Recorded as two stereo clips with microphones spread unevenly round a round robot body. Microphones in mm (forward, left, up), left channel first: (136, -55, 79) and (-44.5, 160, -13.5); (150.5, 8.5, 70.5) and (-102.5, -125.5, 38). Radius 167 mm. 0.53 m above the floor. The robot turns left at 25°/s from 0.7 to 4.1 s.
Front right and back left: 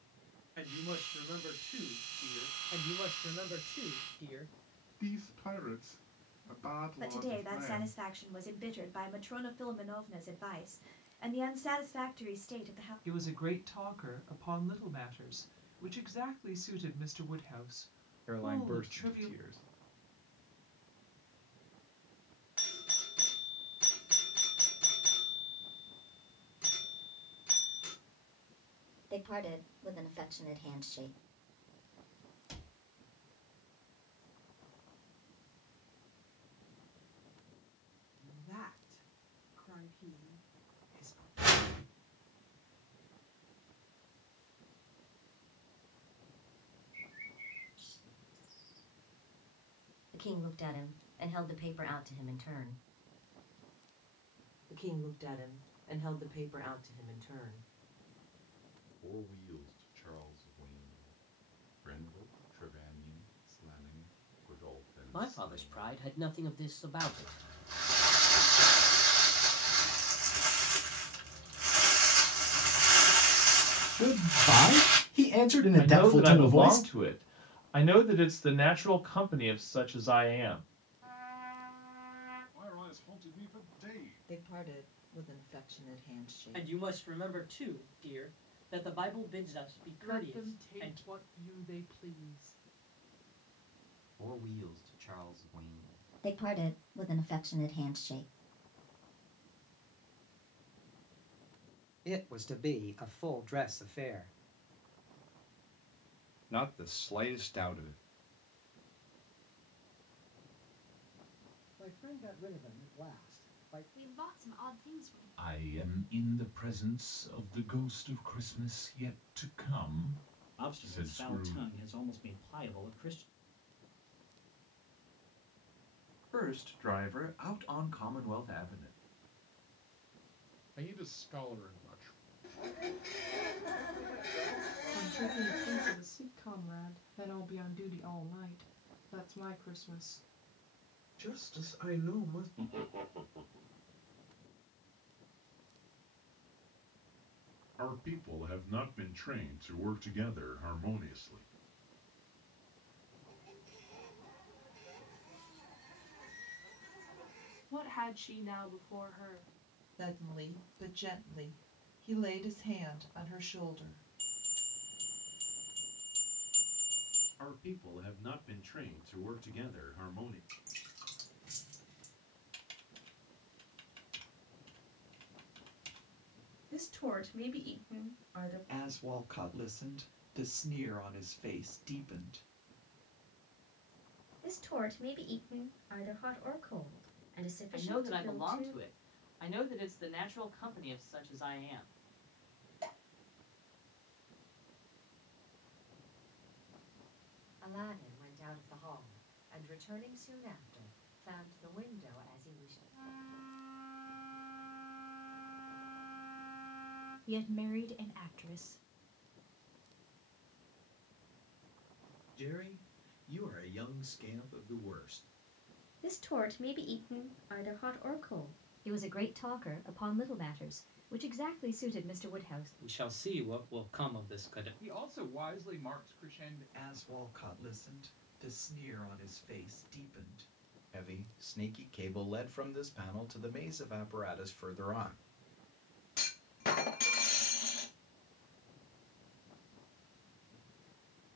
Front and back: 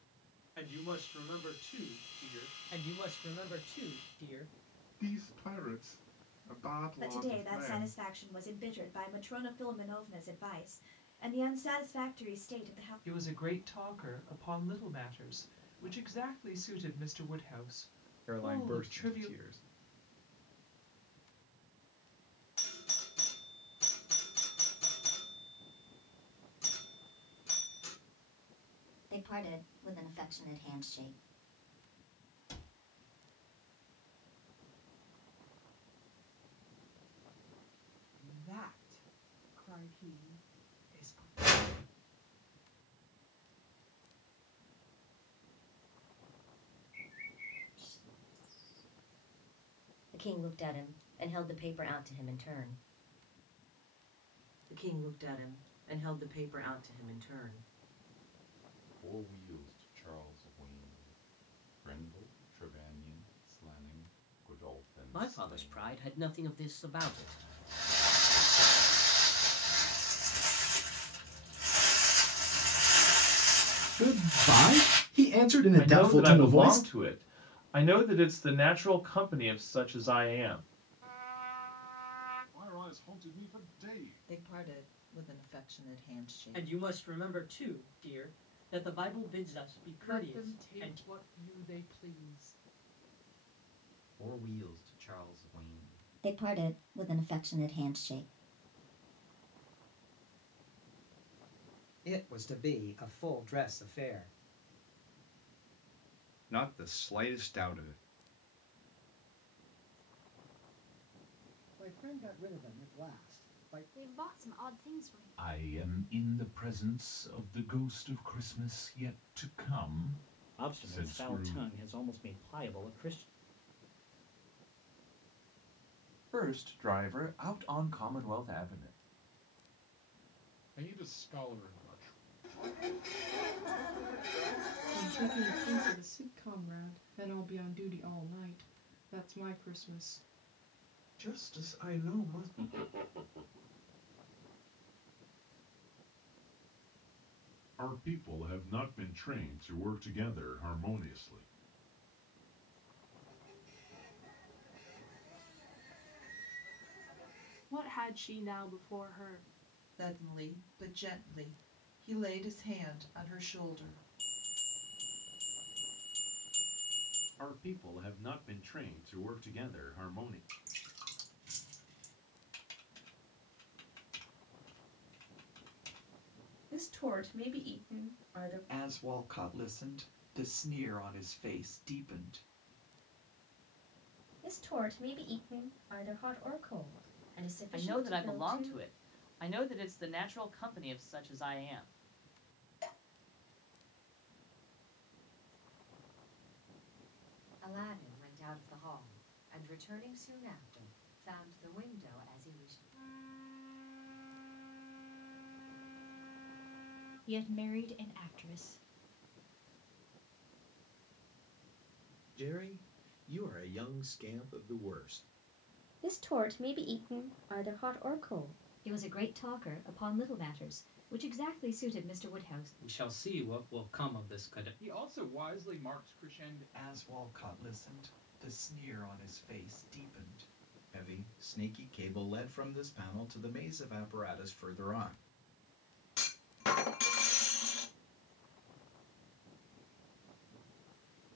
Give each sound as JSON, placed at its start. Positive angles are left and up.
{"t": 0.6, "sound": "a woman speaking", "azimuth_deg": 125, "distance_m": 1.1}
{"t": 2.7, "sound": "a woman speaking", "azimuth_deg": 115, "distance_m": 0.9}
{"t": 5.0, "sound": "a man speaking", "azimuth_deg": 45, "distance_m": 1.3}
{"t": 7.0, "sound": "a woman speaking", "azimuth_deg": 80, "distance_m": 1.0}
{"t": 13.1, "sound": "a woman speaking", "azimuth_deg": 65, "distance_m": 1.7}
{"t": 18.3, "sound": "a man speaking", "azimuth_deg": 150, "distance_m": 0.8}
{"t": 22.6, "sound": "a doorbell", "azimuth_deg": 85, "distance_m": 1.2}
{"t": 29.1, "sound": "a woman speaking", "azimuth_deg": 75, "distance_m": 1.3}
{"t": 32.5, "sound": "a cupboard door", "azimuth_deg": 100, "distance_m": 1.3}
{"t": 38.2, "sound": "a woman speaking", "azimuth_deg": -70, "distance_m": 1.2}
{"t": 41.4, "sound": "a whoosh", "azimuth_deg": 135, "distance_m": 1.6}
{"t": 46.9, "sound": "a bird", "azimuth_deg": 85, "distance_m": 1.3}
{"t": 50.1, "sound": "a woman speaking", "azimuth_deg": -40, "distance_m": 1.0}
{"t": 54.7, "sound": "a woman speaking", "azimuth_deg": -170, "distance_m": 1.1}
{"t": 59.0, "sound": "a man speaking", "azimuth_deg": -40, "distance_m": 1.3}
{"t": 65.1, "sound": "a man speaking", "azimuth_deg": 45, "distance_m": 0.7}
{"t": 67.0, "sound": "crumpling", "azimuth_deg": 135, "distance_m": 1.4}
{"t": 74.0, "sound": "a man speaking", "azimuth_deg": -150, "distance_m": 1.6}
{"t": 75.8, "sound": "a man speaking", "azimuth_deg": 160, "distance_m": 1.1}
{"t": 81.0, "sound": "a trumpet", "azimuth_deg": -140, "distance_m": 0.5}
{"t": 82.5, "sound": "a man speaking", "azimuth_deg": -95, "distance_m": 1.1}
{"t": 84.3, "sound": "a woman speaking", "azimuth_deg": 20, "distance_m": 0.8}
{"t": 86.5, "sound": "a woman speaking", "azimuth_deg": 55, "distance_m": 1.2}
{"t": 90.0, "sound": "a woman speaking", "azimuth_deg": 60, "distance_m": 0.9}
{"t": 94.2, "sound": "a man speaking", "azimuth_deg": 70, "distance_m": 1.6}
{"t": 96.2, "sound": "a woman speaking", "azimuth_deg": -150, "distance_m": 0.7}
{"t": 102.0, "sound": "a man speaking", "azimuth_deg": 70, "distance_m": 0.9}
{"t": 106.5, "sound": "a man speaking", "azimuth_deg": 35, "distance_m": 0.7}
{"t": 111.8, "sound": "a man speaking", "azimuth_deg": -145, "distance_m": 0.7}
{"t": 114.0, "sound": "a woman speaking", "azimuth_deg": -85, "distance_m": 0.8}
{"t": 115.4, "sound": "a man speaking", "azimuth_deg": 140, "distance_m": 1.9}
{"t": 120.6, "sound": "a man speaking", "azimuth_deg": -60, "distance_m": 0.8}
{"t": 126.3, "sound": "a man speaking", "azimuth_deg": -90, "distance_m": 0.9}
{"t": 130.8, "sound": "a man speaking", "azimuth_deg": 75, "distance_m": 0.7}
{"t": 132.4, "sound": "a squeak", "azimuth_deg": 10, "distance_m": 0.9}
{"t": 134.9, "sound": "a woman speaking", "azimuth_deg": -145, "distance_m": 0.8}
{"t": 141.2, "sound": "a woman speaking", "azimuth_deg": 135, "distance_m": 1.8}
{"t": 142.6, "sound": "laughter", "azimuth_deg": 165, "distance_m": 0.9}
{"t": 147.8, "sound": "a man speaking", "azimuth_deg": 115, "distance_m": 1.6}
{"t": 153.1, "sound": "a squeak", "azimuth_deg": 145, "distance_m": 1.6}
{"t": 157.7, "sound": "a woman speaking", "azimuth_deg": -55, "distance_m": 1.0}
{"t": 160.0, "sound": "a woman speaking", "azimuth_deg": 175, "distance_m": 1.2}
{"t": 164.2, "sound": "a bell", "azimuth_deg": 125, "distance_m": 1.5}
{"t": 167.4, "sound": "a man speaking", "azimuth_deg": -60, "distance_m": 1.0}
{"t": 170.5, "sound": "dripping", "azimuth_deg": -175, "distance_m": 0.8}
{"t": 172.5, "sound": "typing on a keyboard", "azimuth_deg": 105, "distance_m": 0.7}
{"t": 176.7, "sound": "a woman speaking", "azimuth_deg": 150, "distance_m": 1.9}
{"t": 178.7, "sound": "a woman speaking", "azimuth_deg": 155, "distance_m": 1.2}
{"t": 184.4, "sound": "a woman speaking", "azimuth_deg": 140, "distance_m": 1.8}
{"t": 187.7, "sound": "a man speaking", "azimuth_deg": -70, "distance_m": 0.9}
{"t": 192.8, "sound": "dripping", "azimuth_deg": 85, "distance_m": 1.2}
{"t": 197.6, "sound": "a woman speaking", "azimuth_deg": -175, "distance_m": 1.4}
{"t": 202.9, "sound": "a flute", "azimuth_deg": 145, "distance_m": 1.6}
{"t": 207.3, "sound": "a woman speaking", "azimuth_deg": 90, "distance_m": 0.7}
{"t": 212.4, "sound": "a man speaking", "azimuth_deg": -90, "distance_m": 0.8}
{"t": 216.0, "sound": "a woman speaking", "azimuth_deg": -105, "distance_m": 0.7}
{"t": 218.8, "sound": "a woman speaking", "azimuth_deg": 70, "distance_m": 0.6}
{"t": 222.8, "sound": "a man speaking", "azimuth_deg": 90, "distance_m": 1.0}
{"t": 224.8, "sound": "a woman speaking", "azimuth_deg": 180, "distance_m": 1.0}
{"t": 226.7, "sound": "a woman speaking", "azimuth_deg": 135, "distance_m": 1.7}
{"t": 230.9, "sound": "a man speaking", "azimuth_deg": 60, "distance_m": 1.2}
{"t": 236.2, "sound": "a clunk", "azimuth_deg": -5, "distance_m": 0.5}